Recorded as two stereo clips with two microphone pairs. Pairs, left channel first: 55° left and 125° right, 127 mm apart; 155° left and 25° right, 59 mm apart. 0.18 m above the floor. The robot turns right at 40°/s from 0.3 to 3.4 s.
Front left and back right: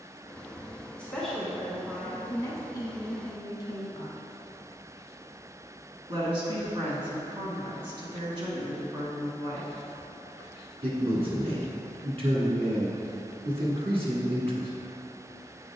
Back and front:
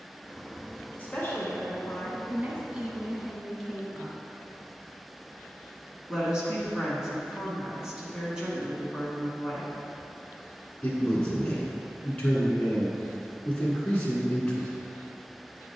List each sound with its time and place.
1.0 s a woman speaking: 130° left, 1.4 m; by 2.2 s 175° left, 1.4 m
2.3 s a woman speaking: 10° left, 1.1 m; by 4.2 s 55° left, 1.1 m
6.1 s a woman speaking: 100° right, 1.7 m
10.8 s a man speaking: 145° right, 1.5 m